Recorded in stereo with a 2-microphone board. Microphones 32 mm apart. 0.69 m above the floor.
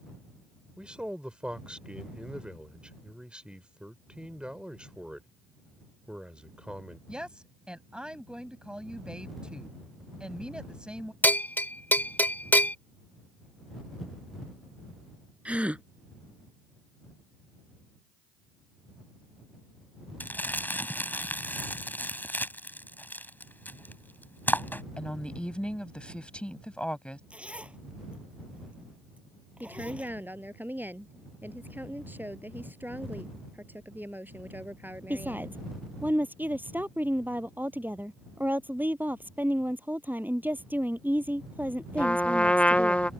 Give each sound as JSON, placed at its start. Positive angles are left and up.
{"t": 0.8, "sound": "a man speaking", "side_deg": -30}
{"t": 7.1, "sound": "a woman speaking", "side_deg": -30}
{"t": 11.2, "sound": "a bell", "side_deg": 85}
{"t": 15.4, "sound": "a gasp", "side_deg": -45}
{"t": 20.2, "sound": "crumpling", "side_deg": 80}
{"t": 25.0, "sound": "a woman speaking", "side_deg": 30}
{"t": 27.3, "sound": "a zipper", "side_deg": -45}
{"t": 29.6, "sound": "a woman speaking", "side_deg": -85}
{"t": 35.1, "sound": "a woman speaking", "side_deg": -70}
{"t": 42.0, "sound": "a trumpet", "side_deg": 40}